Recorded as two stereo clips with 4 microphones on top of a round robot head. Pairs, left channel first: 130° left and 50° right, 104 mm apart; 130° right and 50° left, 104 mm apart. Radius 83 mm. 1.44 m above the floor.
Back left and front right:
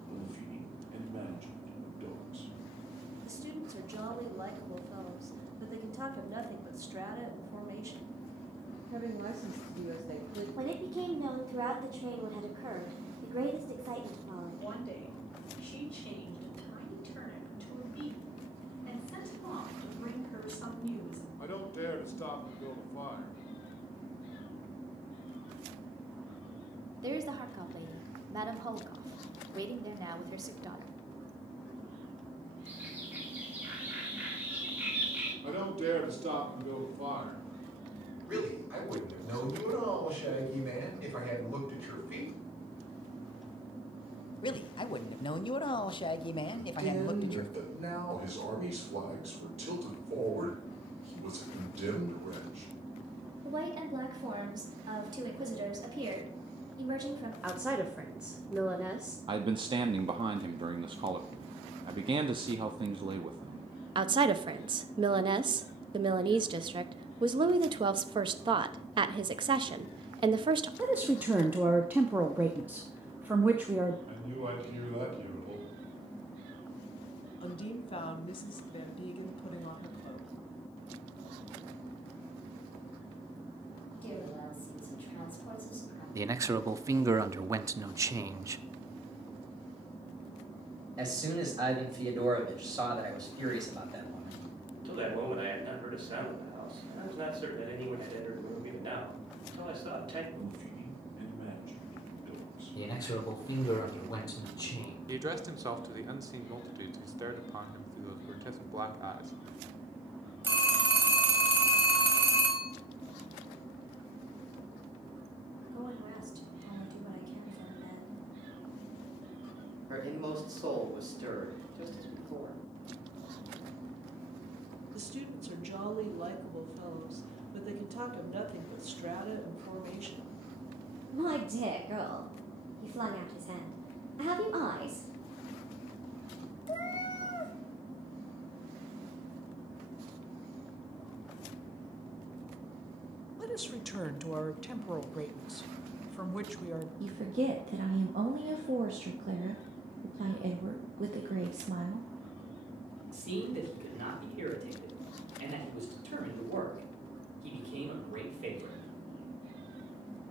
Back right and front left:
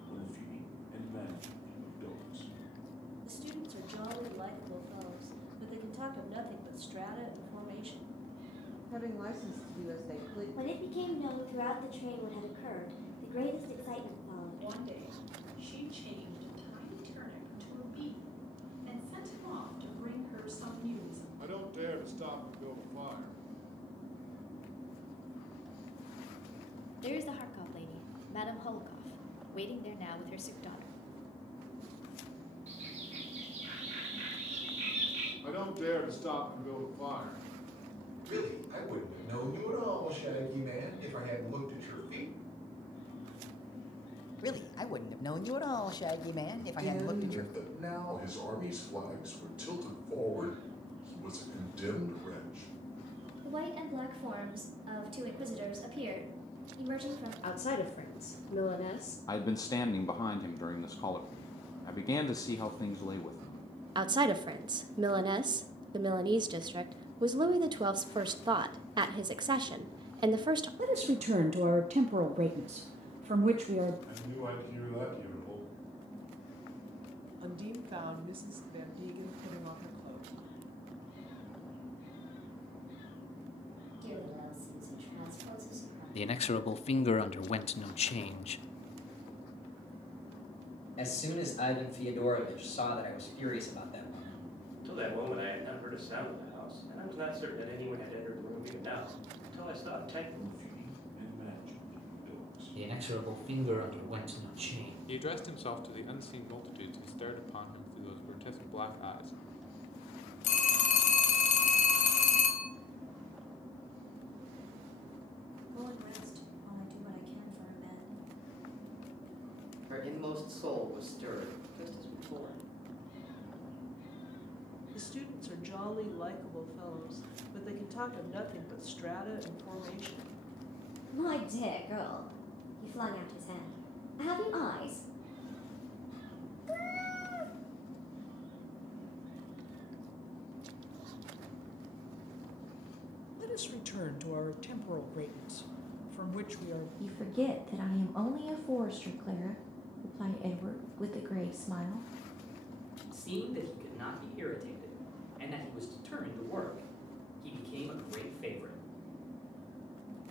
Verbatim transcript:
And if you meet any management, don't. The students are jolly, likable fellows, but they can talk of nothing but strata and formation. Having license to do as they please. When it became known throughout the train what had occurred, the greatest excitement followed. One day, she changed a tiny turnip to a bee and sent him off to bring her some news. I don't dare to stop and build a fire. There is the Harkov lady, Madame Holokov, waiting there now with her sick daughter. I don't dare to stop and build a fire. Really, I wouldn't have known you at all, Shaggy Man, if I hadn't looked at your feet. Really, I wouldn't have known you at all, Shaggy Man, if I hadn't looked at your feet. Now his army's flags were tilted forward. He was a condemned wretch. The white and black forms of two inquisitors appeared, emerging from outside of France. Milanese. I had been standing behind him during this colloquy. I began to see how things lay with him. Outside of France, Milanese, the Milanese district, was Louis the Twelfth's first thought at his accession, and the first... Let us return to our temporal greatness, from which we are... I knew I'd hear that, beautiful. Undine found Missus Van Degen putting on her cloak. Dear little seas and transports is crime. The inexorable finger underwent no change. As soon as Ivan Fyodorovich saw that I was furious about that woman... Till that moment I had not heard a sound in the house, and I was not certain that anyone had entered the room even now, until I saw a tank moving and imagine. The inexorable finger underwent no change. He addressed himself to the unseen multitudes who stared upon him through those grotesque black eyes. Owen rest, I will do what I can for the men. Her inmost soul was stirred, just as before. The students are jolly, likable fellows, but they can talk of nothing but strata and formation. My dear girl, he flung out his hand. Have you eyes? Let us return to our temporal greatness, from which we are... You forget that I am only a forester, Clara, replied Edward with a grave smile. Seeing that he could not be irritated, and that he was determined to work, he became a great favorite.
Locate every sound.
0.1 s a man speaking: 65° right, 3 m
3.2 s a woman speaking: 15° left, 1.9 m
8.9 s a woman speaking: 40° right, 0.9 m
10.6 s a woman speaking: 105° right, 1.1 m
14.6 s a woman speaking: 55° left, 5 m
21.4 s a man speaking: 65° left, 1.5 m
27.0 s a woman speaking: 105° right, 1.0 m
32.7 s a bird: 30° left, 2.5 m
35.4 s a man speaking: 50° right, 4 m
38.3 s a man speaking: 25° left, 6.5 m
44.4 s a man speaking: 175° left, 0.6 m
46.6 s a man speaking: 35° right, 4 m
53.5 s a woman speaking: 5° left, 2.5 m
57.4 s a woman speaking: 130° right, 0.9 m
59.3 s a man speaking: 80° right, 0.7 m
64.0 s a woman speaking: straight ahead, 0.7 m
70.8 s a woman speaking: 25° left, 0.5 m
74.1 s a man speaking: 20° right, 4.5 m
77.4 s a woman speaking: 90° left, 1.1 m
84.0 s a woman speaking: 60° left, 5 m
86.2 s a man speaking: 110° right, 0.5 m
91.0 s a man speaking: 100° right, 2.5 m
94.8 s a man speaking: straight ahead, 3 m
100.3 s a man speaking: 15° left, 3.5 m
102.8 s a man speaking: 75° left, 4 m
105.1 s a man speaking: 105° right, 1.2 m
110.4 s a phone ringing: 120° right, 1.6 m
115.7 s a woman speaking: 5° left, 3 m
119.9 s a man speaking: 5° left, 3.5 m
124.9 s a woman speaking: 50° right, 1.5 m
131.1 s a woman speaking: 85° right, 0.9 m
136.7 s a cat meowing: 135° left, 0.7 m
143.4 s a woman speaking: 135° right, 0.8 m
147.0 s a woman speaking: 40° right, 0.8 m
153.1 s a man speaking: 40° right, 4 m